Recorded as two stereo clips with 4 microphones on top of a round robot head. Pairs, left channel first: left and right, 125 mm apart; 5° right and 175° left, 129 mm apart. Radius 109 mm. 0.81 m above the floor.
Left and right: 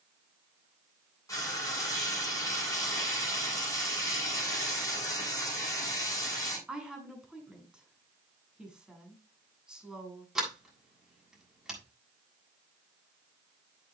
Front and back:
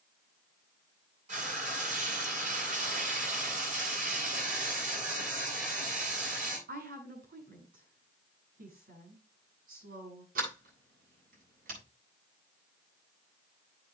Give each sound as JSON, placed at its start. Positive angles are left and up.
{"t": 1.3, "sound": "frying", "azimuth_deg": 155, "distance_m": 9.5}
{"t": 6.7, "sound": "a woman speaking", "azimuth_deg": -175, "distance_m": 7.5}
{"t": 10.3, "sound": "a sliding door", "azimuth_deg": 180, "distance_m": 7.5}